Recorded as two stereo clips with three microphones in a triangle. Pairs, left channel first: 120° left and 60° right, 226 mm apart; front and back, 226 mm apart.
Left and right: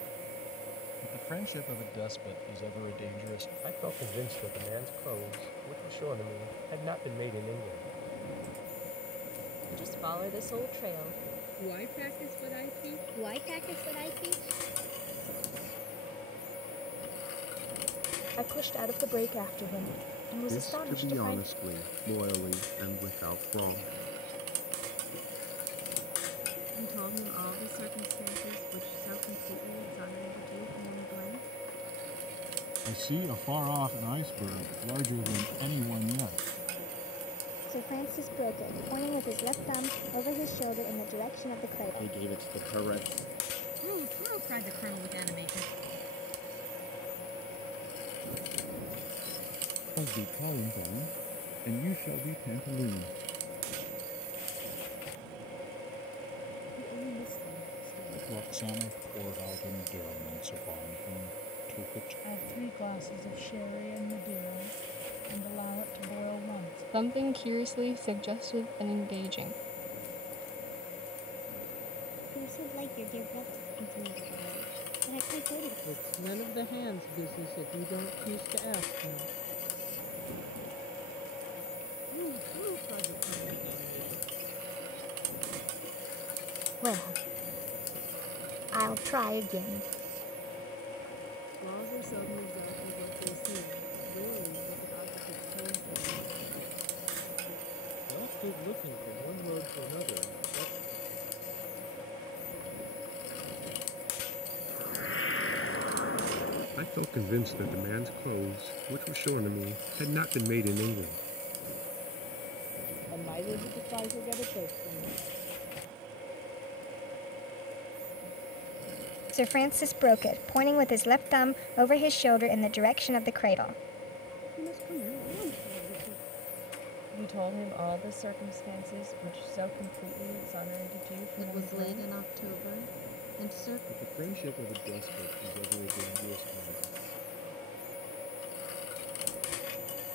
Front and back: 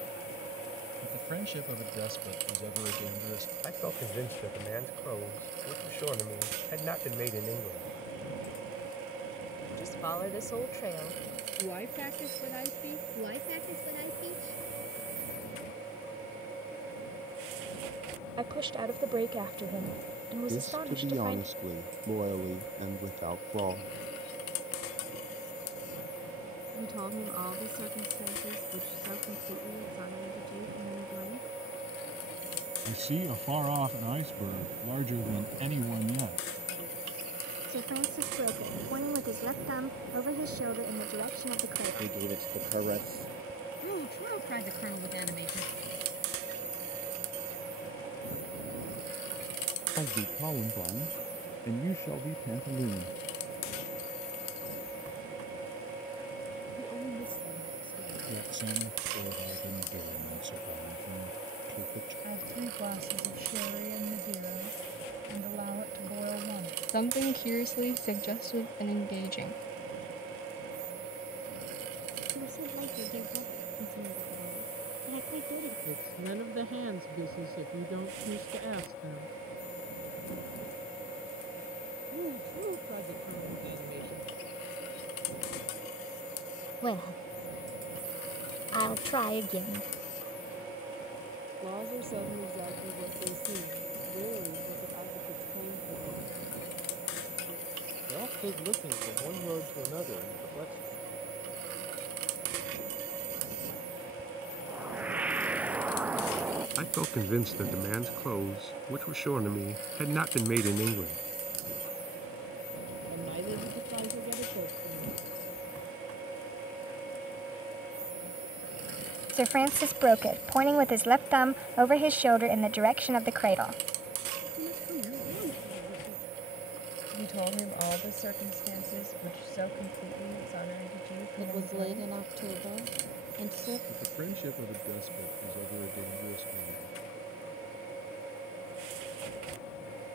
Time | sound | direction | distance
1.0 | a man speaking | 160° right | ?
3.6 | a man speaking | 65° right | ?
9.8 | a woman speaking | 50° right | ?
11.6 | a woman speaking | 80° left | ?
13.2 | a woman speaking | 150° right | ?
18.4 | a woman speaking | 160° left | ?
20.5 | a man speaking | 120° left | ?
26.7 | a woman speaking | 110° left | ?
32.9 | a man speaking | 125° right | ?
37.7 | a woman speaking | 175° left | ?
42.0 | a man speaking | 130° left | ?
43.8 | a woman speaking | 35° right | ?
50.0 | a man speaking | 80° left | ?
56.8 | a woman speaking | 70° left | ?
58.3 | a man speaking | 145° right | ?
62.2 | a woman speaking | 155° left | ?
66.9 | a woman speaking | 10° right | ?
72.3 | a woman speaking | 175° left | ?
75.8 | a woman speaking | 165° left | ?
82.1 | a woman speaking | 135° left | ?
86.8 | a woman speaking | 10° right | ?
91.6 | a woman speaking | 115° left | ?
98.1 | a man speaking | 95° left | ?
104.7 | a whoosh | 95° left | ?
106.8 | a man speaking | 90° right | ?
113.1 | a woman speaking | 160° right | ?
119.3 | a woman speaking | 100° left | ?
124.6 | a man speaking | 165° right | ?
127.1 | a woman speaking | 15° right | ?
131.4 | a woman speaking | 115° left | ?
133.9 | a man speaking | 170° left | ?